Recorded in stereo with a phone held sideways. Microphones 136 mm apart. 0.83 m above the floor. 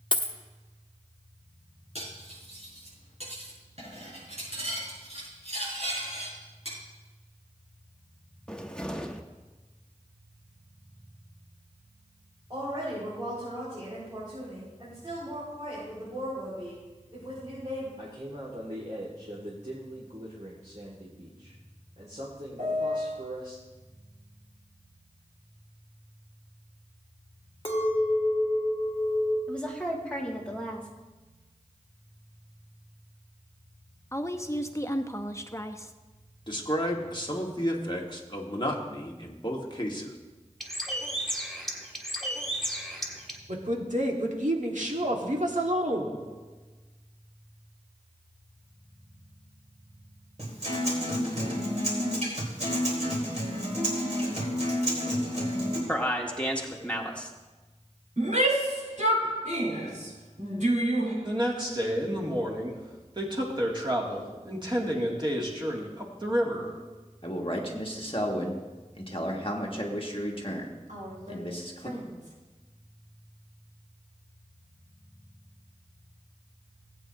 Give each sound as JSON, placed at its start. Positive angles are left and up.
{"t": 0.1, "sound": "a dropped coin", "side_deg": 40, "distance_m": 0.8}
{"t": 1.9, "sound": "cutlery clinking", "side_deg": -55, "distance_m": 5.5}
{"t": 8.5, "sound": "a cupboard door", "side_deg": 5, "distance_m": 0.7}
{"t": 12.5, "sound": "a woman speaking", "side_deg": -35, "distance_m": 4.5}
{"t": 18.0, "sound": "a man speaking", "side_deg": -65, "distance_m": 2.0}
{"t": 22.6, "sound": "a piano", "side_deg": -80, "distance_m": 3.5}
{"t": 27.6, "sound": "a clink", "side_deg": 45, "distance_m": 1.5}
{"t": 29.5, "sound": "a woman speaking", "side_deg": 10, "distance_m": 1.9}
{"t": 34.1, "sound": "a woman speaking", "side_deg": 20, "distance_m": 0.7}
{"t": 36.5, "sound": "a man speaking", "side_deg": 35, "distance_m": 1.5}
{"t": 40.6, "sound": "a bird", "side_deg": 0, "distance_m": 1.2}
{"t": 43.5, "sound": "a woman speaking", "side_deg": -75, "distance_m": 1.6}
{"t": 50.4, "sound": "a guitar", "side_deg": -65, "distance_m": 3.5}
{"t": 55.9, "sound": "a man speaking", "side_deg": 10, "distance_m": 1.2}
{"t": 58.2, "sound": "a shout", "side_deg": -75, "distance_m": 6.0}
{"t": 61.2, "sound": "a man speaking", "side_deg": -40, "distance_m": 2.0}
{"t": 67.2, "sound": "a man speaking", "side_deg": 45, "distance_m": 1.6}
{"t": 70.9, "sound": "a woman speaking", "side_deg": -80, "distance_m": 4.5}